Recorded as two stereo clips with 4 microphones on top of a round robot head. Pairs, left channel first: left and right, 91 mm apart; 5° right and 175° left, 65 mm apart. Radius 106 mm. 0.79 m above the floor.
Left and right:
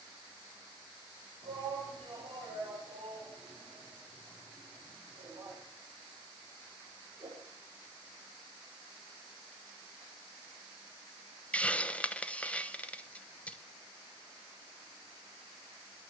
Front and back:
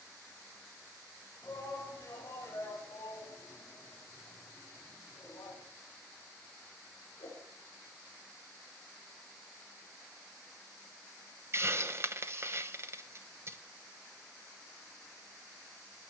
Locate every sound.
1.4 s a shout: 60° right, 6.5 m; by 5.6 s 45° right, 9.5 m
7.2 s a whoosh: 45° right, 10 m
11.5 s a hiss: 160° left, 1.1 m